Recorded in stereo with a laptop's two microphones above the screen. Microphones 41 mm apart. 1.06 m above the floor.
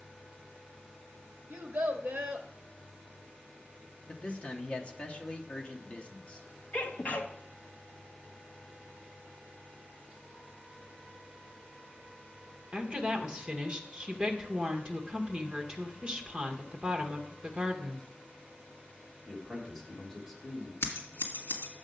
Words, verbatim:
You go, girl. But this time he had specially urgent business. After that was finished, she begged Huarn to accompany her to a fish pond at the bottom of the garden. The apprentice becomes extremely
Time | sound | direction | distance
1.5 | a child speaking | 55° right (ahead or behind) | 0.6 m
4.1 | a man speaking | 30° left (ahead or behind) | 0.9 m
6.7 | a sneeze | 40° left (ahead or behind) | 1.1 m
12.7 | a woman speaking | 20° right (ahead or behind) | 1.0 m
19.3 | a man speaking | centre (ahead or behind) | 1.6 m
20.8 | scissors | 80° left | 1.7 m